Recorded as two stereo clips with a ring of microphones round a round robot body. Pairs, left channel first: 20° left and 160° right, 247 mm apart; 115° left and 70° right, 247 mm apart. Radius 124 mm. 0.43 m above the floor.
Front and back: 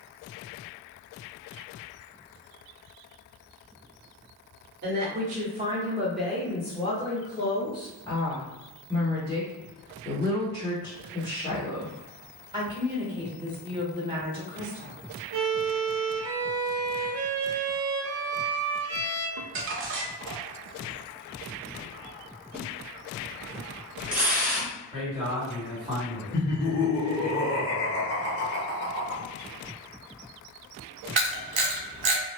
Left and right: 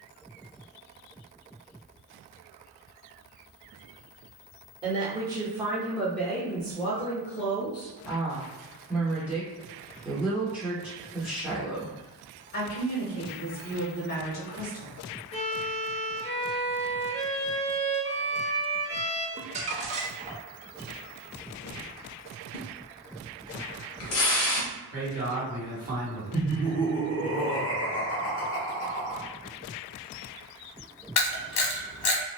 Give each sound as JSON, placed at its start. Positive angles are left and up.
{"t": 4.8, "sound": "a woman speaking", "azimuth_deg": -130, "distance_m": 1.1}
{"t": 8.1, "sound": "a woman speaking", "azimuth_deg": 5, "distance_m": 1.4}
{"t": 12.5, "sound": "a woman speaking", "azimuth_deg": 140, "distance_m": 1.2}
{"t": 15.3, "sound": "a violin", "azimuth_deg": 180, "distance_m": 0.6}
{"t": 19.4, "sound": "crumpling", "azimuth_deg": -125, "distance_m": 0.5}
{"t": 22.5, "sound": "a splash", "azimuth_deg": 115, "distance_m": 1.3}
{"t": 24.9, "sound": "a man speaking", "azimuth_deg": -100, "distance_m": 1.5}
{"t": 26.3, "sound": "laughter", "azimuth_deg": 60, "distance_m": 1.1}
{"t": 31.2, "sound": "a camera shutter", "azimuth_deg": 140, "distance_m": 0.8}